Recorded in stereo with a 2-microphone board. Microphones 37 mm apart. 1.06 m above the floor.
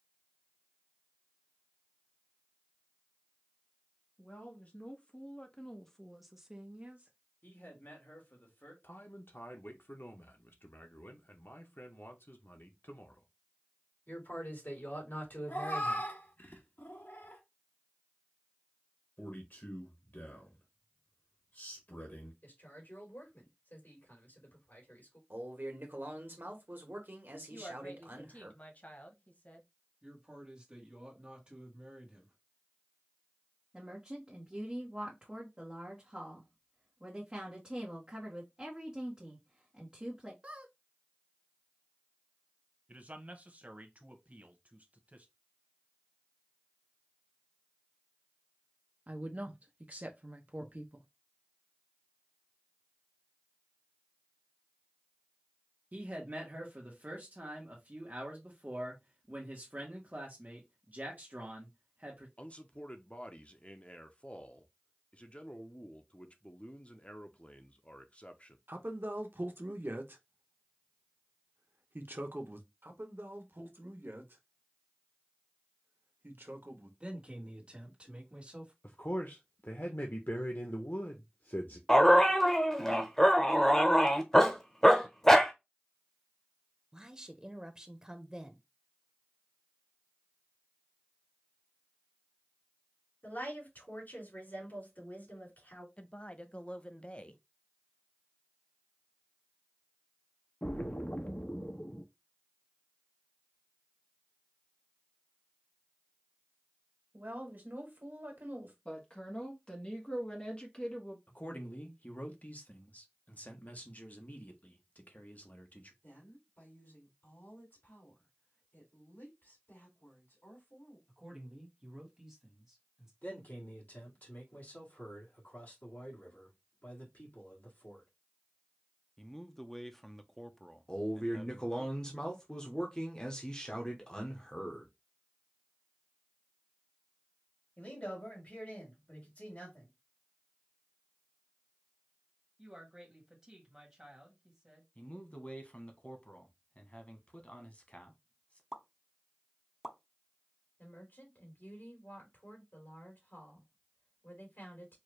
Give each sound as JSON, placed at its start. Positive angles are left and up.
{"t": 4.2, "sound": "a woman speaking", "side_deg": 45, "distance_m": 1.5}
{"t": 7.4, "sound": "a man speaking", "side_deg": 65, "distance_m": 2.0}
{"t": 8.8, "sound": "a man speaking", "side_deg": 75, "distance_m": 0.7}
{"t": 14.1, "sound": "a man speaking", "side_deg": 60, "distance_m": 2.5}
{"t": 15.5, "sound": "a cat meowing", "side_deg": 65, "distance_m": 0.8}
{"t": 19.2, "sound": "a man speaking", "side_deg": 60, "distance_m": 1.3}
{"t": 22.4, "sound": "a man speaking", "side_deg": 60, "distance_m": 3.0}
{"t": 25.3, "sound": "a man speaking", "side_deg": -75, "distance_m": 1.3}
{"t": 27.5, "sound": "a woman speaking", "side_deg": 40, "distance_m": 0.9}
{"t": 30.0, "sound": "a man speaking", "side_deg": -35, "distance_m": 1.2}
{"t": 33.7, "sound": "a woman speaking", "side_deg": -30, "distance_m": 1.1}
{"t": 40.4, "sound": "a squeak", "side_deg": -35, "distance_m": 0.8}
{"t": 42.9, "sound": "a man speaking", "side_deg": -40, "distance_m": 0.7}
{"t": 49.1, "sound": "a woman speaking", "side_deg": -45, "distance_m": 0.6}
{"t": 55.9, "sound": "a man speaking", "side_deg": -55, "distance_m": 1.2}
{"t": 62.4, "sound": "a man speaking", "side_deg": 30, "distance_m": 0.6}
{"t": 68.7, "sound": "a man speaking", "side_deg": -75, "distance_m": 0.8}
{"t": 72.8, "sound": "a man speaking", "side_deg": -80, "distance_m": 1.0}
{"t": 77.0, "sound": "a man speaking", "side_deg": -30, "distance_m": 1.6}
{"t": 78.8, "sound": "a man speaking", "side_deg": 60, "distance_m": 0.6}
{"t": 81.9, "sound": "a dog barking", "side_deg": 15, "distance_m": 0.8}
{"t": 86.9, "sound": "a woman speaking", "side_deg": -20, "distance_m": 0.7}
{"t": 93.2, "sound": "a woman speaking", "side_deg": 55, "distance_m": 3.0}
{"t": 96.0, "sound": "a woman speaking", "side_deg": 35, "distance_m": 0.6}
{"t": 100.6, "sound": "a splash", "side_deg": 45, "distance_m": 0.6}
{"t": 107.1, "sound": "a woman speaking", "side_deg": -70, "distance_m": 1.5}
{"t": 108.8, "sound": "a woman speaking", "side_deg": 25, "distance_m": 1.1}
{"t": 111.3, "sound": "a man speaking", "side_deg": 45, "distance_m": 1.0}
{"t": 116.0, "sound": "a woman speaking", "side_deg": 80, "distance_m": 2.5}
{"t": 121.1, "sound": "a man speaking", "side_deg": -15, "distance_m": 1.5}
{"t": 123.2, "sound": "a man speaking", "side_deg": 55, "distance_m": 1.9}
{"t": 129.2, "sound": "a man speaking", "side_deg": 5, "distance_m": 0.5}
{"t": 130.9, "sound": "a man speaking", "side_deg": 20, "distance_m": 0.8}
{"t": 137.8, "sound": "a man speaking", "side_deg": 45, "distance_m": 2.0}
{"t": 142.6, "sound": "a woman speaking", "side_deg": -15, "distance_m": 1.6}
{"t": 144.9, "sound": "a man speaking", "side_deg": 35, "distance_m": 1.0}
{"t": 148.7, "sound": "a pop", "side_deg": -15, "distance_m": 0.8}
{"t": 150.8, "sound": "a woman speaking", "side_deg": 60, "distance_m": 3.0}